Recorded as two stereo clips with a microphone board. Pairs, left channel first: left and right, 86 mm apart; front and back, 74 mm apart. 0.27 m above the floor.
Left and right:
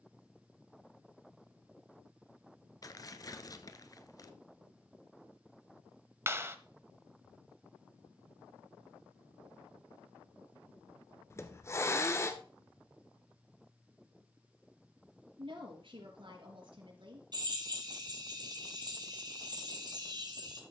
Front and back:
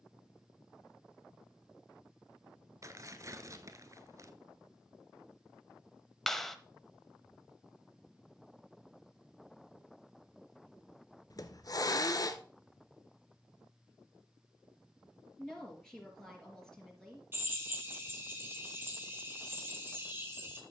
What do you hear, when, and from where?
2.8 s tearing paper: 135° left, 0.7 m
6.3 s a clap: 80° right, 0.9 m
11.3 s a hiss: 30° left, 0.9 m
15.4 s a woman speaking: 85° right, 4 m
17.3 s a drill: 120° right, 3 m